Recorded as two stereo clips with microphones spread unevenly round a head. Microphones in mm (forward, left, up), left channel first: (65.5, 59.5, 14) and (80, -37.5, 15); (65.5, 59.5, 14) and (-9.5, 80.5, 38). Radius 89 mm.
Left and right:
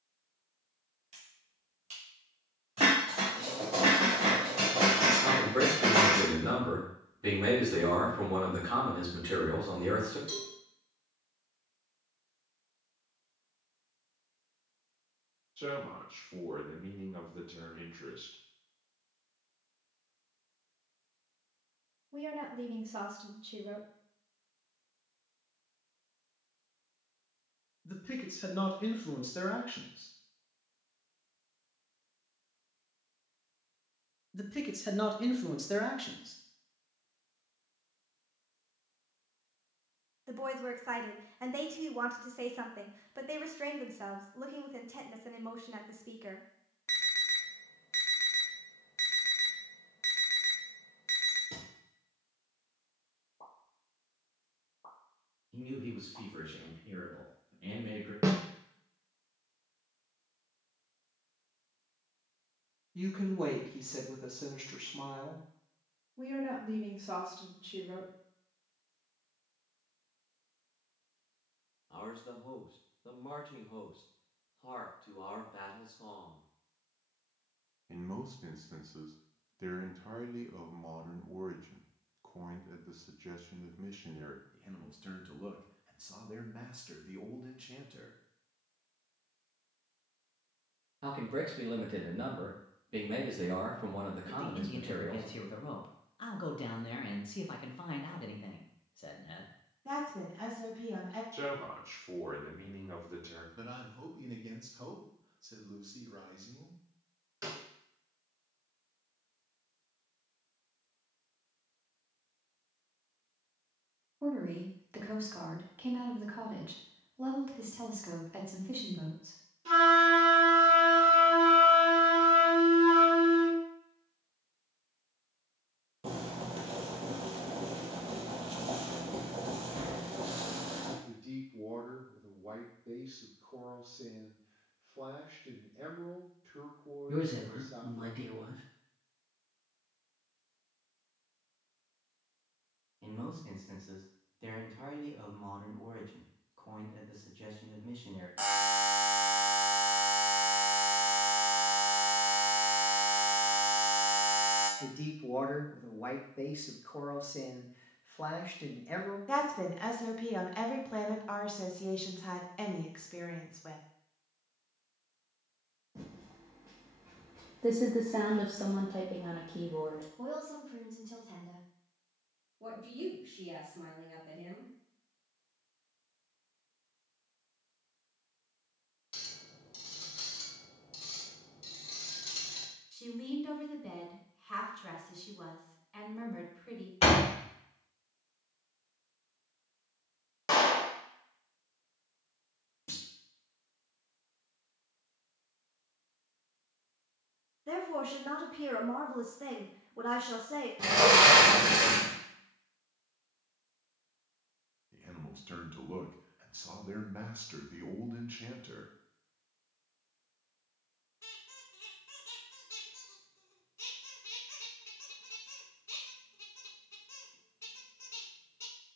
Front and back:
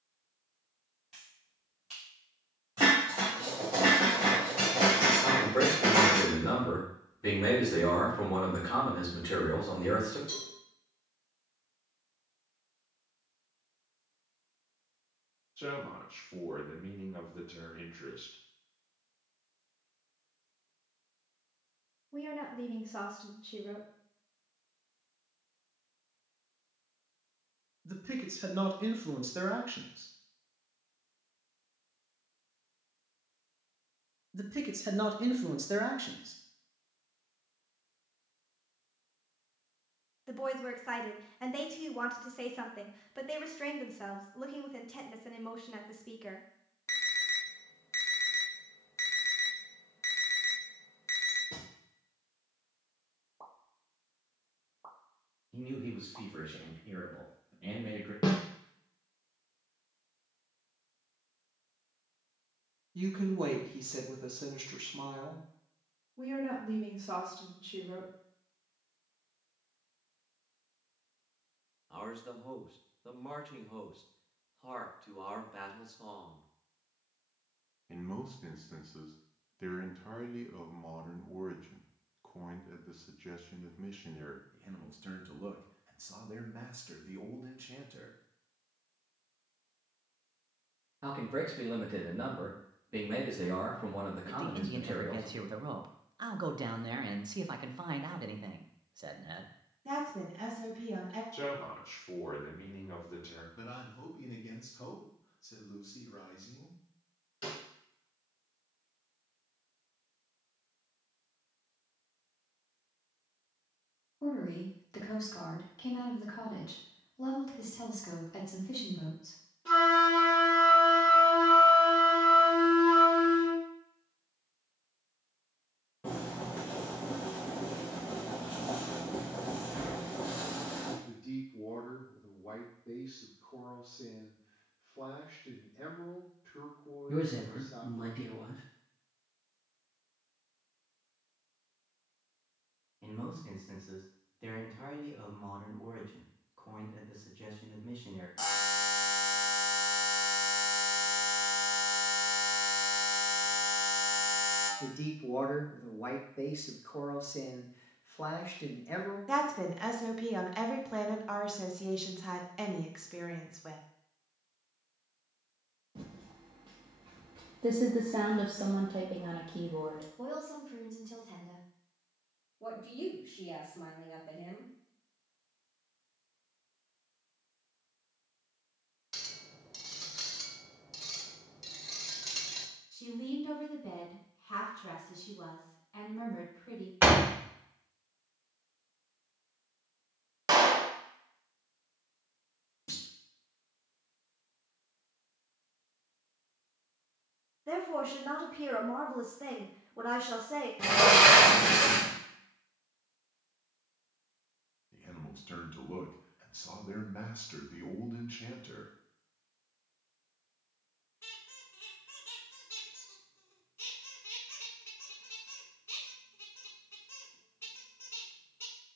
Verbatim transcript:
Well, bread crumbs are good in number, being made as they are from one of the commonest materials on the Earth's surface. So much for the meaning of the term interest. We are not leaving Sawston, she wrote. The pickets had not influenced their actions. The pickets had not influenced their actions. The boys were excited, and they too wanted to say something, but they restrained themselves, looking with intentness and emotion at the speaker. He knew he was feverish and irritable, and made a great. You can wait, he said with a sinister smile. We are not leaving Sawston, she wrote. Ours the host, the marching host. Hark to our battle song. In most instances, they are entirely of modern origin, coined at the suggestion of missionaries. The animals turned to look and saw their master, the old enchanter. How can bricks be limited in number, being made as they are from one of the, the commonest Indian materials? Gets here with a rope. I'll go down there and see if I can find out anything, said Ned. That's been S O P on F. So much for the meaning of the term. But I'm hoping against hope, said Lucy, rising. Ornery, the Coast Guard, came out of the cottage, leveled his telescope at some fishing boats. The deep water with a white base of coral sand flashed in emerald, turquoise, yours ever, my dear wife. In most instances, they're entirely of modern origin, coined at the suggestion of missionaries. The deep water with a white base of coral sand flashed in emerald. That's been S O P on every planet our association's had any experience with. This is the sound of someone typing on a keyboard. Boil some prunes until tender. What do you? She asked, smiling up at him. She leaned over the bed, half dressed as she was, and murmured pretty. Therefore should not appear a marvelous thing when I shall say. The animals turned to look and saw their master, the old enchanter.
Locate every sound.
1.1 s a finger snap: 105° right, 1.5 m
2.8 s dishes clattering: 130° right, 1.5 m
5.2 s a man speaking: 45° right, 2.5 m
10.3 s a cowbell: 50° right, 2.0 m
15.6 s a man speaking: 125° right, 1.1 m
22.1 s a woman speaking: 85° right, 0.8 m
27.9 s a man speaking: 110° left, 0.6 m
34.3 s a man speaking: 170° right, 0.5 m
40.3 s a woman speaking: 55° right, 0.6 m
46.9 s an alarm: 35° left, 0.7 m
51.5 s a thud: 75° right, 1.0 m
53.4 s a pop: 95° left, 1.2 m
55.5 s a man speaking: 110° right, 1.6 m
58.2 s a snare drum: 25° right, 0.8 m
63.0 s a woman speaking: 165° right, 0.7 m
66.2 s a woman speaking: 145° right, 1.2 m
71.9 s a man speaking: 65° left, 1.0 m
77.9 s a man speaking: 85° right, 0.5 m
84.5 s a man speaking: 145° right, 0.6 m
91.0 s a man speaking: 125° right, 0.9 m
94.3 s a man speaking: 125° left, 0.5 m
99.8 s a woman speaking: 145° right, 1.8 m
101.3 s a man speaking: 30° right, 1.3 m
103.5 s a man speaking: 40° right, 1.2 m
107.4 s a snare drum: 30° right, 2.5 m
114.2 s a woman speaking: 15° right, 1.4 m
119.7 s a flute: 95° right, 2 m
126.0 s boiling: 75° right, 0.8 m
131.0 s a man speaking: 75° right, 2.0 m
137.1 s a man speaking: 135° right, 1.8 m
143.0 s a man speaking: 110° right, 1.2 m
148.4 s a buzzer: 10° right, 0.8 m
154.8 s a man speaking: 30° left, 1.0 m
159.3 s a woman speaking: 40° left, 0.8 m
165.9 s typing on a keyboard: 150° right, 0.5 m
170.2 s a woman speaking: 135° right, 1.3 m
172.6 s a woman speaking: 60° right, 2 m
179.1 s a clink: 75° left, 1.1 m
182.9 s a woman speaking: 10° left, 2.5 m
187.0 s a door slam: 95° left, 1.0 m
190.5 s a clap: 125° left, 0.6 m
192.9 s a clunk: 35° left, 0.9 m
197.7 s a woman speaking: 120° right, 1.2 m
200.8 s a sliding door: 70° right, 1.2 m
204.9 s a man speaking: 20° right, 0.8 m
211.2 s a squeak: 50° left, 1.0 m